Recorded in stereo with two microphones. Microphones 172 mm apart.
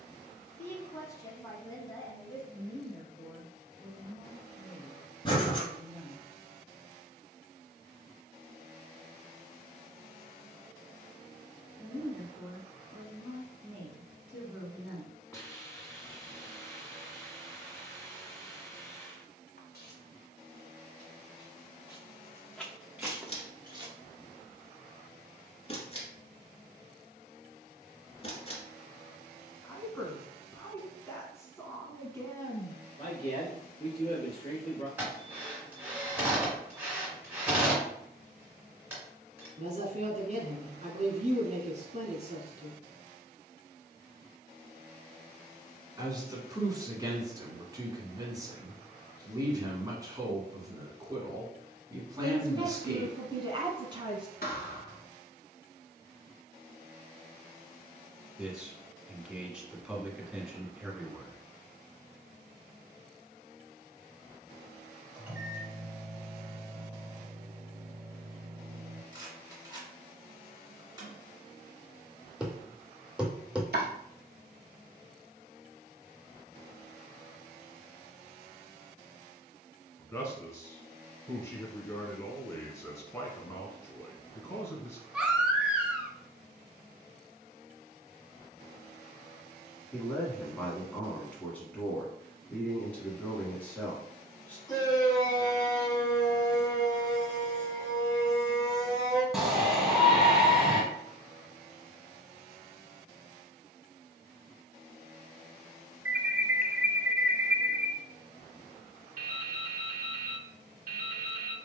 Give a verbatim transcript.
See a question by Linda and The Whitney. new airport was once made in Louisiana. The new airport was once made to Louisiana. Piper, pipe that song again. Again? We two have been strangely brought. As I failed to get him, I believe you would make a splendid substitute. As the proofs against him were too convincing to leave him much hope of an acquittal, he planned an escape. For me to advertise. This engaged the public attention everywhere. Augustus, whom she had regarded always as quite a Mountjoy, because of his He led him by the arm towards a door leading into the building itself. Stay!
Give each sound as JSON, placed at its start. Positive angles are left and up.
{"t": 0.6, "sound": "a woman speaking", "side_deg": 10, "distance_m": 1.1}
{"t": 2.5, "sound": "a woman speaking", "side_deg": 30, "distance_m": 1.7}
{"t": 5.2, "sound": "breathing", "side_deg": 30, "distance_m": 1.6}
{"t": 11.8, "sound": "a woman speaking", "side_deg": -5, "distance_m": 1.8}
{"t": 15.3, "sound": "a hiss", "side_deg": 20, "distance_m": 1.1}
{"t": 19.6, "sound": "footsteps", "side_deg": 70, "distance_m": 1.7}
{"t": 23.0, "sound": "a camera shutter", "side_deg": 35, "distance_m": 1.6}
{"t": 29.6, "sound": "a woman speaking", "side_deg": 15, "distance_m": 1.3}
{"t": 33.0, "sound": "a man speaking", "side_deg": 40, "distance_m": 1.9}
{"t": 35.0, "sound": "a drill", "side_deg": -10, "distance_m": 1.8}
{"t": 39.6, "sound": "a man speaking", "side_deg": -40, "distance_m": 1.7}
{"t": 46.0, "sound": "a man speaking", "side_deg": -20, "distance_m": 1.4}
{"t": 52.2, "sound": "a woman speaking", "side_deg": -30, "distance_m": 1.5}
{"t": 54.4, "sound": "a thud", "side_deg": 60, "distance_m": 0.9}
{"t": 58.4, "sound": "a man speaking", "side_deg": -5, "distance_m": 1.0}
{"t": 65.1, "sound": "a microwave", "side_deg": -10, "distance_m": 1.7}
{"t": 69.1, "sound": "a rattle", "side_deg": -25, "distance_m": 1.9}
{"t": 72.4, "sound": "a thud", "side_deg": -5, "distance_m": 0.8}
{"t": 73.7, "sound": "chopping", "side_deg": -75, "distance_m": 1.3}
{"t": 80.0, "sound": "a man speaking", "side_deg": 15, "distance_m": 1.1}
{"t": 85.1, "sound": "a baby crying", "side_deg": -5, "distance_m": 0.7}
{"t": 89.9, "sound": "a man speaking", "side_deg": 10, "distance_m": 1.5}
{"t": 94.7, "sound": "a shout", "side_deg": 25, "distance_m": 1.4}
{"t": 99.3, "sound": "a shout", "side_deg": 0, "distance_m": 1.3}
{"t": 106.0, "sound": "an alarm", "side_deg": -10, "distance_m": 0.8}
{"t": 109.2, "sound": "dripping", "side_deg": -50, "distance_m": 0.6}